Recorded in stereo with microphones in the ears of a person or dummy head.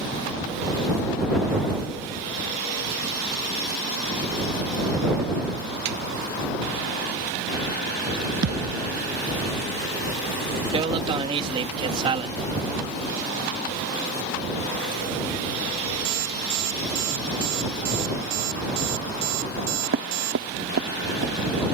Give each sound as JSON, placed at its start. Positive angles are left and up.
{"t": 5.8, "sound": "a squeak", "side_deg": -60}
{"t": 8.4, "sound": "a thud", "side_deg": -80}
{"t": 10.7, "sound": "a man speaking", "side_deg": -25}
{"t": 16.1, "sound": "an alarm clock", "side_deg": -80}
{"t": 19.6, "sound": "knocking", "side_deg": -70}